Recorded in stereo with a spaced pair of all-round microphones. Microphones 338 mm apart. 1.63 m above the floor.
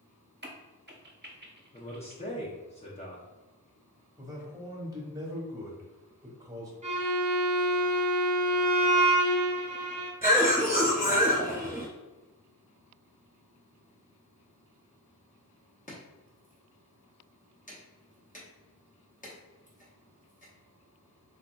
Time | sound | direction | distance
0.4 | a crack | 30° right (ahead or behind) | 0.8 m
1.7 | a man speaking | 15° left (ahead or behind) | 0.7 m
4.2 | a man speaking | 10° right (ahead or behind) | 1.0 m
6.8 | a violin | 20° right (ahead or behind) | 0.8 m
10.2 | a cough | 20° right (ahead or behind) | 1.0 m
15.9 | chopping | 25° left (ahead or behind) | 0.9 m